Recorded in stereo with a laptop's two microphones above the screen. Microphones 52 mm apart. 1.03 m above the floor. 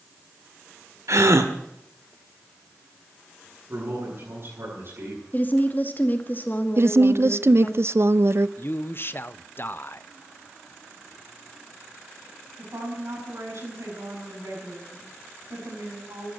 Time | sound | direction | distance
1.1 | a gasp | 70° right (ahead or behind) | 1.5 m
3.7 | a man speaking | 55° right (ahead or behind) | 9 m
5.3 | a woman speaking | 35° left (ahead or behind) | 2 m
6.8 | a woman speaking | 55° right (ahead or behind) | 0.6 m
8.6 | a man speaking | 45° left (ahead or behind) | 0.6 m
12.6 | a woman speaking | 75° right (ahead or behind) | 8 m